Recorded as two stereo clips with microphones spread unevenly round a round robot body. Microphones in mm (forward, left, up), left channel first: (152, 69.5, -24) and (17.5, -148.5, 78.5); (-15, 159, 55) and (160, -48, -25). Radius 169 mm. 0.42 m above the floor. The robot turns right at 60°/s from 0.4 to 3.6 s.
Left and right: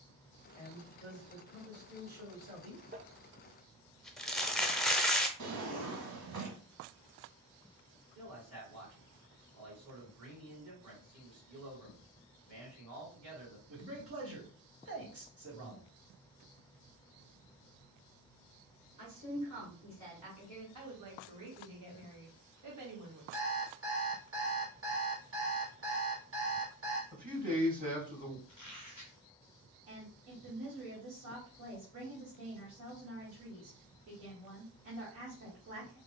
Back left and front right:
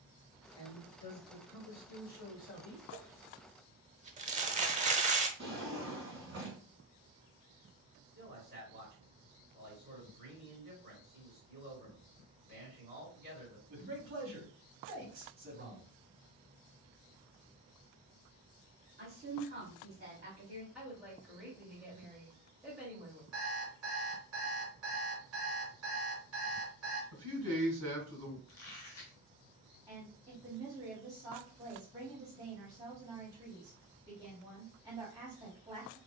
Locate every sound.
0.6 s a man speaking: 90° left, 1.7 m; by 2.8 s 135° right, 1.7 m
2.9 s crumpling: 50° right, 0.7 m; by 5.3 s 10° right, 0.7 m
5.4 s a drawer: 110° right, 1.1 m
8.2 s a man speaking: 100° right, 2.5 m
13.7 s a man speaking: 80° right, 2.5 m
19.0 s a woman speaking: 100° right, 2.0 m
20.8 s a woman speaking: 125° right, 1.6 m
23.3 s an alarm clock: 80° right, 2 m
27.1 s a man speaking: 55° right, 2.5 m
28.5 s a squeak: 165° left, 1.0 m
29.9 s a woman speaking: 115° right, 1.8 m